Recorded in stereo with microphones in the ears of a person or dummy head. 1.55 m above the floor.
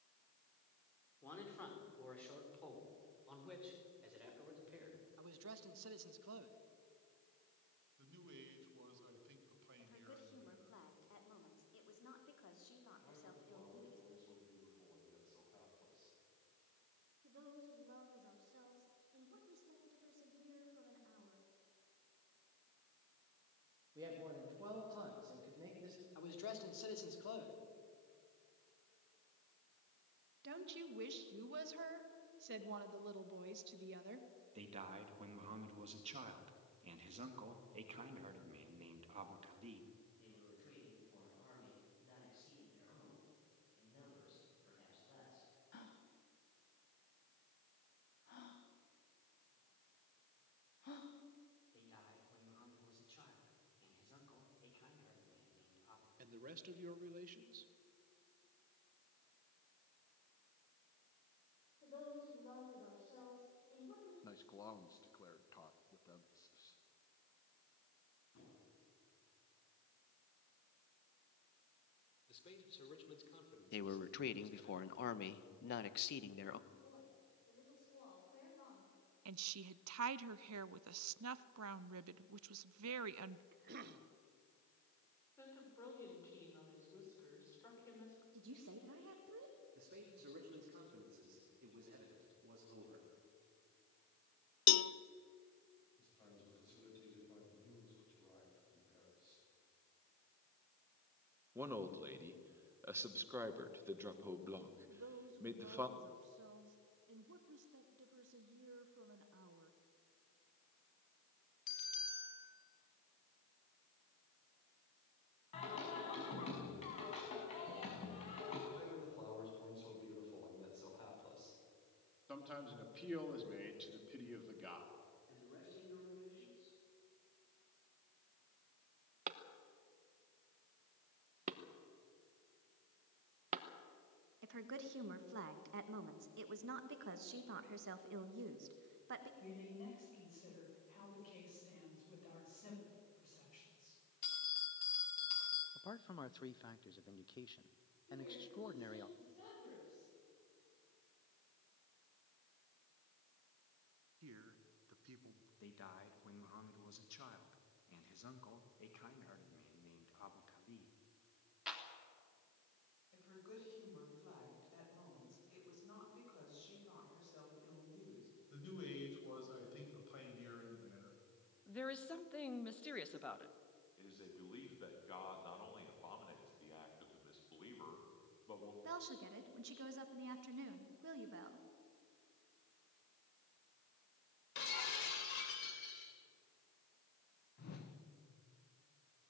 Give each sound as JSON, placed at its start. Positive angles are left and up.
{"t": 1.2, "sound": "a man speaking", "side_deg": 10, "distance_m": 4.5}
{"t": 5.2, "sound": "a man speaking", "side_deg": -80, "distance_m": 1.6}
{"t": 8.0, "sound": "a man speaking", "side_deg": -60, "distance_m": 2.5}
{"t": 9.8, "sound": "a woman speaking", "side_deg": 70, "distance_m": 3.5}
{"t": 13.0, "sound": "a man speaking", "side_deg": 20, "distance_m": 9.0}
{"t": 17.2, "sound": "a woman speaking", "side_deg": -60, "distance_m": 3.0}
{"t": 23.9, "sound": "a man speaking", "side_deg": -20, "distance_m": 2.5}
{"t": 26.1, "sound": "a man speaking", "side_deg": 75, "distance_m": 3.5}
{"t": 30.4, "sound": "a woman speaking", "side_deg": -55, "distance_m": 1.8}
{"t": 34.5, "sound": "a man speaking", "side_deg": -35, "distance_m": 1.8}
{"t": 40.2, "sound": "a man speaking", "side_deg": 50, "distance_m": 9.5}
{"t": 45.7, "sound": "a gasp", "side_deg": 45, "distance_m": 2.5}
{"t": 51.7, "sound": "a man speaking", "side_deg": 25, "distance_m": 5.0}
{"t": 56.2, "sound": "a man speaking", "side_deg": -45, "distance_m": 1.7}
{"t": 61.8, "sound": "a woman speaking", "side_deg": 35, "distance_m": 5.0}
{"t": 64.2, "sound": "a man speaking", "side_deg": 15, "distance_m": 1.0}
{"t": 68.3, "sound": "a squeak", "side_deg": 70, "distance_m": 10.0}
{"t": 72.3, "sound": "a man speaking", "side_deg": 35, "distance_m": 4.5}
{"t": 73.7, "sound": "a man speaking", "side_deg": 60, "distance_m": 1.2}
{"t": 76.7, "sound": "a woman speaking", "side_deg": 50, "distance_m": 8.5}
{"t": 79.2, "sound": "a woman speaking", "side_deg": -80, "distance_m": 0.6}
{"t": 83.5, "sound": "a cough", "side_deg": -50, "distance_m": 1.2}
{"t": 85.4, "sound": "a woman speaking", "side_deg": 15, "distance_m": 7.0}
{"t": 88.3, "sound": "a woman speaking", "side_deg": -75, "distance_m": 1.7}
{"t": 89.8, "sound": "a man speaking", "side_deg": -55, "distance_m": 2.5}
{"t": 94.7, "sound": "a cowbell", "side_deg": 85, "distance_m": 0.8}
{"t": 96.0, "sound": "a man speaking", "side_deg": 20, "distance_m": 8.5}
{"t": 101.5, "sound": "a man speaking", "side_deg": -10, "distance_m": 1.6}
{"t": 104.9, "sound": "a woman speaking", "side_deg": -70, "distance_m": 1.2}
{"t": 111.7, "sound": "a bell", "side_deg": 45, "distance_m": 6.0}
{"t": 115.5, "sound": "singing", "side_deg": 35, "distance_m": 4.5}
{"t": 118.7, "sound": "a man speaking", "side_deg": 25, "distance_m": 6.5}
{"t": 122.3, "sound": "a man speaking", "side_deg": 0, "distance_m": 3.0}
{"t": 125.3, "sound": "a man speaking", "side_deg": 65, "distance_m": 4.5}
{"t": 129.3, "sound": "a clap", "side_deg": -40, "distance_m": 0.9}
{"t": 134.4, "sound": "a woman speaking", "side_deg": -60, "distance_m": 1.6}
{"t": 139.4, "sound": "a man speaking", "side_deg": 40, "distance_m": 8.0}
{"t": 144.2, "sound": "a bell", "side_deg": 60, "distance_m": 5.0}
{"t": 145.8, "sound": "a man speaking", "side_deg": 20, "distance_m": 0.7}
{"t": 148.1, "sound": "a woman speaking", "side_deg": 35, "distance_m": 6.5}
{"t": 154.2, "sound": "a man speaking", "side_deg": -80, "distance_m": 1.1}
{"t": 155.6, "sound": "a man speaking", "side_deg": 65, "distance_m": 1.6}
{"t": 161.7, "sound": "a clap", "side_deg": -5, "distance_m": 3.0}
{"t": 163.1, "sound": "a woman speaking", "side_deg": 75, "distance_m": 9.5}
{"t": 168.5, "sound": "a man speaking", "side_deg": 70, "distance_m": 6.5}
{"t": 171.7, "sound": "a woman speaking", "side_deg": 10, "distance_m": 1.3}
{"t": 174.0, "sound": "a man speaking", "side_deg": 25, "distance_m": 2.5}
{"t": 178.8, "sound": "a woman speaking", "side_deg": -65, "distance_m": 1.9}
{"t": 184.6, "sound": "breaking glass", "side_deg": 55, "distance_m": 3.0}
{"t": 187.6, "sound": "a whoosh", "side_deg": 50, "distance_m": 1.7}